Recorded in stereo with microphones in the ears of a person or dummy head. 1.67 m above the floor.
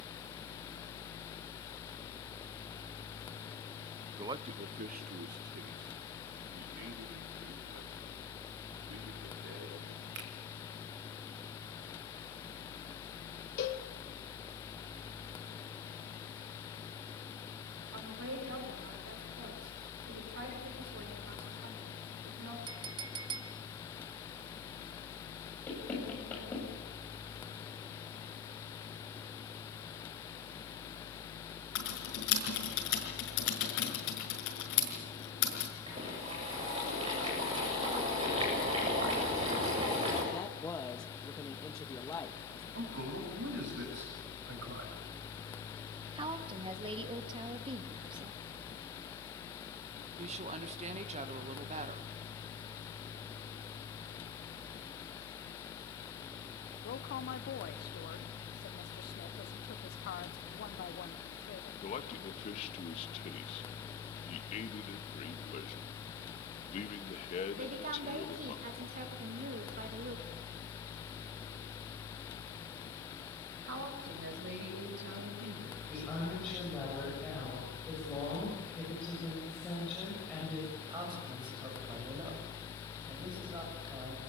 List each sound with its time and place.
4.2 s a man speaking: 25° right (ahead or behind), 0.8 m; by 10.1 s 80° right, 5.5 m
10.2 s a finger snap: 80° right, 2.5 m
13.6 s a cowbell: 60° left (ahead or behind), 2.5 m
17.9 s a woman speaking: 90° right, 7 m
22.7 s a clink: 25° right (ahead or behind), 0.9 m
25.7 s knocking: 10° left (ahead or behind), 7.5 m
31.8 s typing on a keyboard: 75° left (ahead or behind), 6 m
35.9 s boiling: 40° right (ahead or behind), 8 m
40.3 s a woman speaking: 30° left (ahead or behind), 1.5 m
42.8 s a man speaking: 80° right, 7.5 m
46.1 s a woman speaking: 25° right (ahead or behind), 2.5 m
50.2 s a woman speaking: 35° right (ahead or behind), 1.2 m
56.8 s a woman speaking: 50° left (ahead or behind), 1.1 m
61.8 s a man speaking: 55° left (ahead or behind), 2.0 m
67.6 s a woman speaking: 50° right (ahead or behind), 2.5 m
73.7 s a woman speaking: 85° right, 8 m
75.9 s a woman speaking: centre (ahead or behind), 8 m
80.7 s a man speaking: 30° right (ahead or behind), 8.5 m